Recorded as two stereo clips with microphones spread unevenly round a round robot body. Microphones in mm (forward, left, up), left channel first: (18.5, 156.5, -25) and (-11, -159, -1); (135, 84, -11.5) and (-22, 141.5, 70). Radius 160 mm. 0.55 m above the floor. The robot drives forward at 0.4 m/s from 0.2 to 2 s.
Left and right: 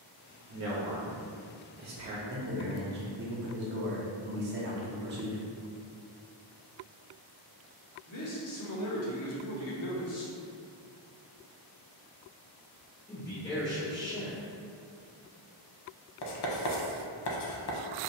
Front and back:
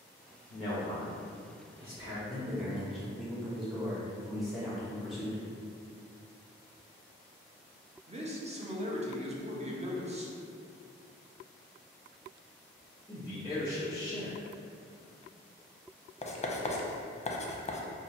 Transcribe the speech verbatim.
No one. His parent led the baronet leaving from the door, and we set out in pursuit. This similarity is probably noticed. The airship shed.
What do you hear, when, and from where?
0.5 s a man speaking: 60° right, 1.0 m; by 2.2 s 115° right, 0.9 m
2.3 s a man speaking: 60° right, 0.8 m
8.1 s a man speaking: 90° left, 0.9 m
13.1 s a man speaking: 15° left, 1.0 m
16.2 s writing: 45° left, 0.7 m